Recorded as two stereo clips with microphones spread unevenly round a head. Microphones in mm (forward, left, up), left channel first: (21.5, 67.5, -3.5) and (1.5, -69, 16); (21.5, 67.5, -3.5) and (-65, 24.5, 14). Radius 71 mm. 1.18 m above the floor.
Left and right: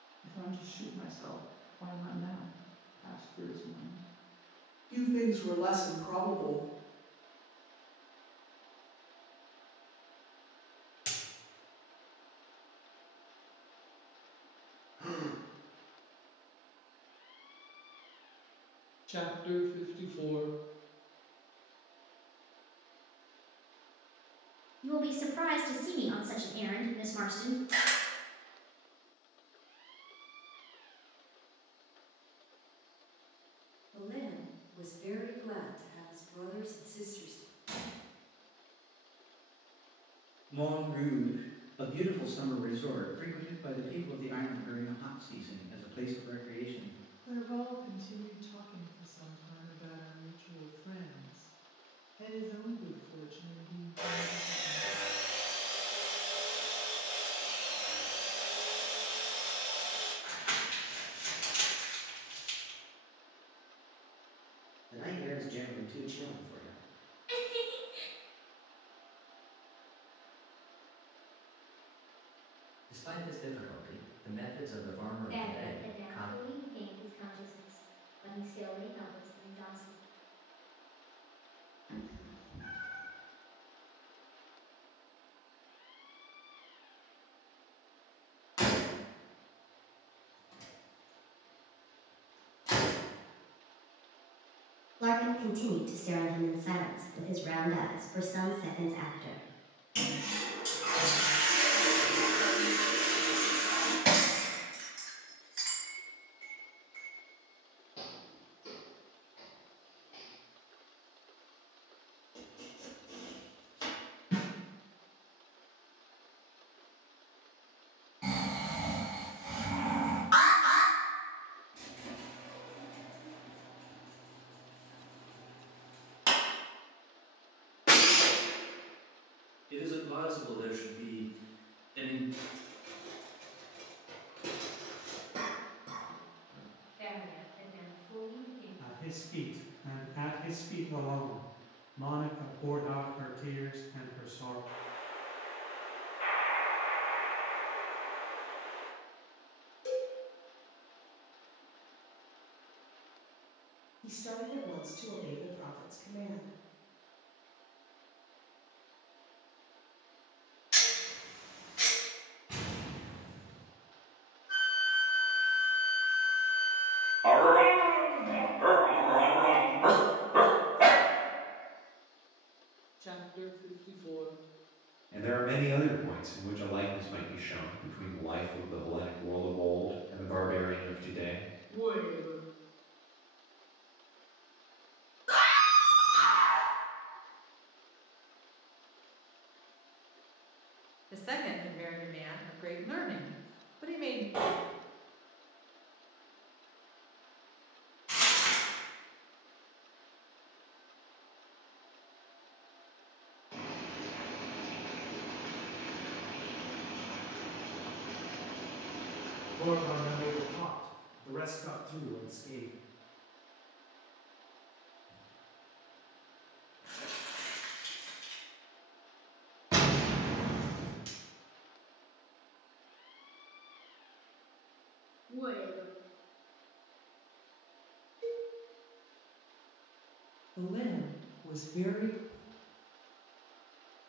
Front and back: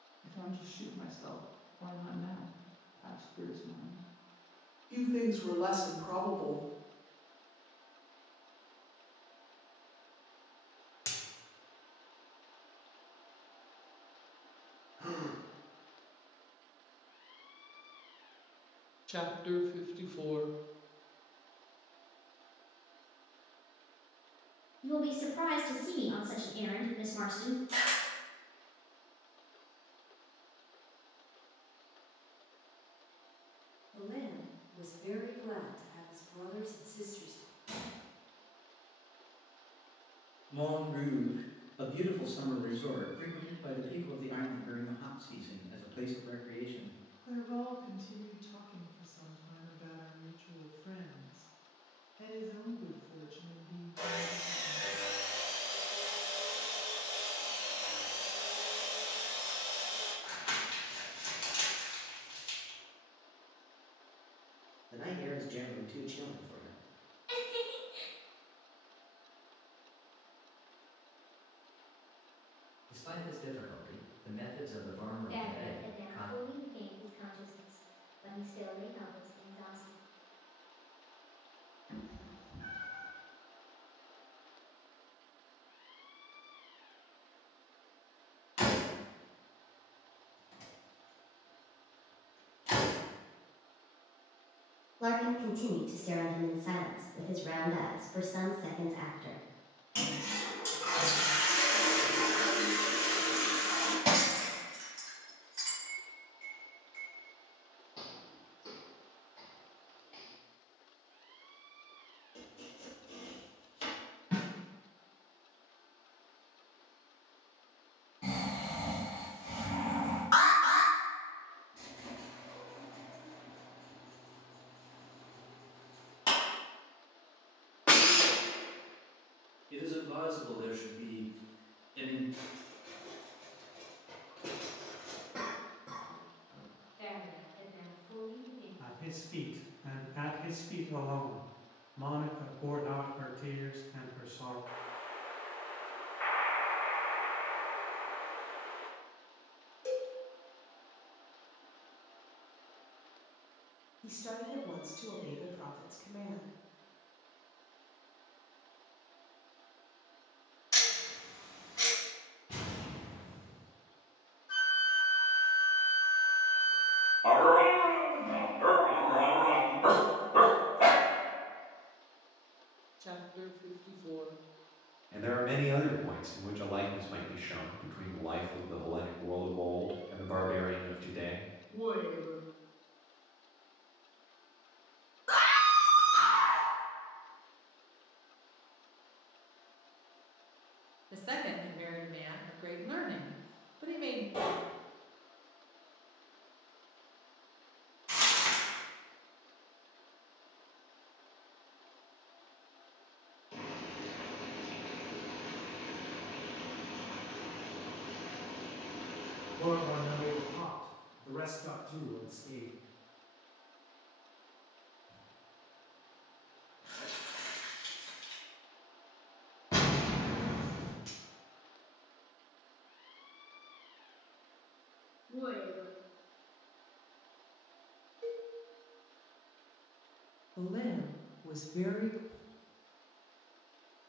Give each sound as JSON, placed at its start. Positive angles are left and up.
{"t": 0.2, "sound": "a woman speaking", "azimuth_deg": -25, "distance_m": 1.3}
{"t": 4.9, "sound": "a woman speaking", "azimuth_deg": 125, "distance_m": 1.4}
{"t": 11.1, "sound": "a dropped coin", "azimuth_deg": 85, "distance_m": 0.6}
{"t": 15.0, "sound": "a gasp", "azimuth_deg": -165, "distance_m": 0.5}
{"t": 19.1, "sound": "a woman speaking", "azimuth_deg": 105, "distance_m": 0.6}
{"t": 24.8, "sound": "a woman speaking", "azimuth_deg": -20, "distance_m": 0.9}
{"t": 27.7, "sound": "a camera shutter", "azimuth_deg": -110, "distance_m": 0.8}
{"t": 33.9, "sound": "a woman speaking", "azimuth_deg": 60, "distance_m": 1.8}
{"t": 37.7, "sound": "a gunshot", "azimuth_deg": -120, "distance_m": 0.7}
{"t": 40.5, "sound": "a man speaking", "azimuth_deg": 55, "distance_m": 1.1}
{"t": 47.2, "sound": "a woman speaking", "azimuth_deg": 35, "distance_m": 0.7}
{"t": 54.0, "sound": "sawing", "azimuth_deg": 80, "distance_m": 1.4}
{"t": 60.2, "sound": "crumpling", "azimuth_deg": 55, "distance_m": 1.3}
{"t": 64.9, "sound": "a man speaking", "azimuth_deg": 150, "distance_m": 1.1}
{"t": 67.3, "sound": "a giggle", "azimuth_deg": 65, "distance_m": 1.9}
{"t": 72.9, "sound": "a man speaking", "azimuth_deg": -25, "distance_m": 1.6}
{"t": 75.3, "sound": "a woman speaking", "azimuth_deg": 55, "distance_m": 1.4}
{"t": 81.9, "sound": "a cat meowing", "azimuth_deg": 55, "distance_m": 1.6}
{"t": 88.6, "sound": "a door slam", "azimuth_deg": 15, "distance_m": 1.0}
{"t": 95.0, "sound": "a woman speaking", "azimuth_deg": -70, "distance_m": 1.2}
{"t": 100.0, "sound": "a toilet flushing", "azimuth_deg": 95, "distance_m": 1.5}
{"t": 104.0, "sound": "breaking glass", "azimuth_deg": -95, "distance_m": 1.5}
{"t": 105.8, "sound": "a microwave", "azimuth_deg": 35, "distance_m": 1.1}
{"t": 108.0, "sound": "footsteps", "azimuth_deg": 40, "distance_m": 1.6}
{"t": 112.3, "sound": "chopping", "azimuth_deg": 20, "distance_m": 0.8}
{"t": 114.3, "sound": "a snare drum", "azimuth_deg": 100, "distance_m": 1.4}
{"t": 118.2, "sound": "snoring", "azimuth_deg": -15, "distance_m": 1.7}
{"t": 120.3, "sound": "an alarm", "azimuth_deg": 85, "distance_m": 0.9}
{"t": 121.7, "sound": "a squeak", "azimuth_deg": -110, "distance_m": 1.4}
{"t": 126.3, "sound": "a clap", "azimuth_deg": -30, "distance_m": 1.8}
{"t": 127.9, "sound": "a drill", "azimuth_deg": 105, "distance_m": 1.1}
{"t": 129.7, "sound": "a man speaking", "azimuth_deg": -115, "distance_m": 1.0}
{"t": 132.3, "sound": "a drawer", "azimuth_deg": -75, "distance_m": 1.0}
{"t": 135.3, "sound": "a cough", "azimuth_deg": -65, "distance_m": 0.7}
{"t": 137.0, "sound": "a woman speaking", "azimuth_deg": 60, "distance_m": 1.6}
{"t": 138.8, "sound": "a man speaking", "azimuth_deg": 95, "distance_m": 0.9}
{"t": 144.7, "sound": "an explosion", "azimuth_deg": 85, "distance_m": 0.5}
{"t": 149.8, "sound": "a cowbell", "azimuth_deg": 90, "distance_m": 0.7}
{"t": 154.0, "sound": "a woman speaking", "azimuth_deg": 90, "distance_m": 0.6}
{"t": 160.7, "sound": "ticking", "azimuth_deg": 80, "distance_m": 1.5}
{"t": 162.5, "sound": "an explosion", "azimuth_deg": -25, "distance_m": 1.7}
{"t": 164.5, "sound": "a flute", "azimuth_deg": 55, "distance_m": 0.8}
{"t": 167.2, "sound": "a dog barking", "azimuth_deg": -25, "distance_m": 1.4}
{"t": 173.0, "sound": "a woman speaking", "azimuth_deg": 155, "distance_m": 0.6}
{"t": 175.1, "sound": "a man speaking", "azimuth_deg": 125, "distance_m": 0.7}
{"t": 181.7, "sound": "a woman speaking", "azimuth_deg": -100, "distance_m": 1.2}
{"t": 185.3, "sound": "a scream", "azimuth_deg": 85, "distance_m": 1.0}
{"t": 191.1, "sound": "a woman speaking", "azimuth_deg": 170, "distance_m": 0.6}
{"t": 194.3, "sound": "knocking", "azimuth_deg": -15, "distance_m": 0.7}
{"t": 198.1, "sound": "crumpling", "azimuth_deg": 165, "distance_m": 1.2}
{"t": 203.5, "sound": "boiling", "azimuth_deg": 10, "distance_m": 0.6}
{"t": 209.6, "sound": "a man speaking", "azimuth_deg": 15, "distance_m": 0.8}
{"t": 215.1, "sound": "crumpling", "azimuth_deg": 25, "distance_m": 0.8}
{"t": 219.7, "sound": "an explosion", "azimuth_deg": -30, "distance_m": 0.6}
{"t": 221.1, "sound": "a dropped coin", "azimuth_deg": -75, "distance_m": 0.7}
{"t": 225.3, "sound": "a woman speaking", "azimuth_deg": -30, "distance_m": 0.9}
{"t": 228.2, "sound": "a cowbell", "azimuth_deg": -125, "distance_m": 0.8}
{"t": 230.6, "sound": "a woman speaking", "azimuth_deg": 50, "distance_m": 0.5}
{"t": 232.3, "sound": "a toilet flushing", "azimuth_deg": 75, "distance_m": 1.1}